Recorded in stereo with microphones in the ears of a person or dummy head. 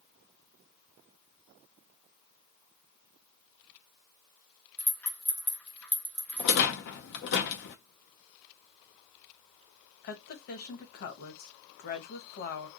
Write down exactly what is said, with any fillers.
Cut the fish into cutlets, dredge with flour,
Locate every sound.
4.8 s a rattle: 5° left (ahead or behind), 0.7 m
6.4 s a rattle: 55° left (ahead or behind), 0.7 m
10.0 s a woman speaking: 55° left (ahead or behind), 1.0 m